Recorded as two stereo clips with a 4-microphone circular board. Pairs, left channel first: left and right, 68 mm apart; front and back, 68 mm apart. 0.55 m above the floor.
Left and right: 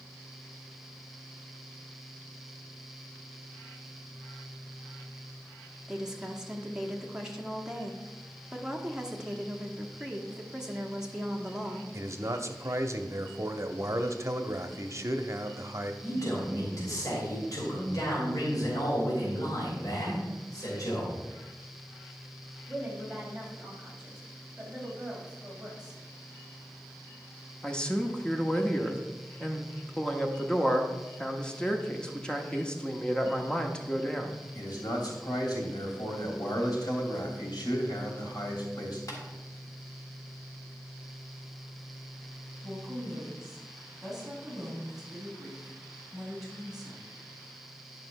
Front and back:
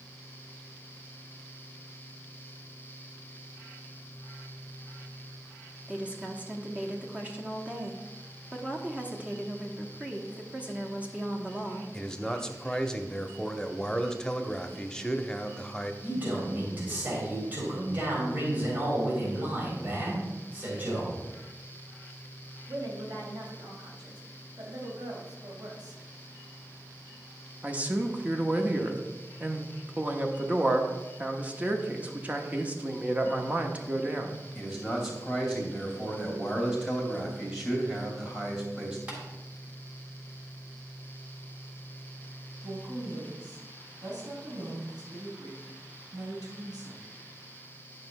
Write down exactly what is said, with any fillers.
They discussed and debated the question all day, but while they hesitated over the reprieve, the prisoner was beyond the law. It is not surprising, therefore, that wireless telegraphy should have the high... You don't mean to say you took them down, rings and all, within line there, said Joe. Women were bad enough with all cultures, but little girls were worse. I soon cleared away the earth, and pulling up the door, found a staircase, which I hastily made up my mind to go down. It is not surprising, therefore, that wireless telegraphy should have the highest place. For poor ladies, that's not alone as we agree, Mother Teresa.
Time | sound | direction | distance
5.9 | a woman speaking | 155° right | 1.2 m
11.9 | a man speaking | 75° right | 0.8 m
16.0 | a man speaking | 115° left | 3.5 m
22.7 | a woman speaking | 170° right | 3 m
27.6 | a man speaking | 145° left | 0.9 m
34.5 | a man speaking | 100° left | 3 m
39.1 | tapping | 115° left | 3.5 m
42.6 | a woman speaking | 175° right | 3.5 m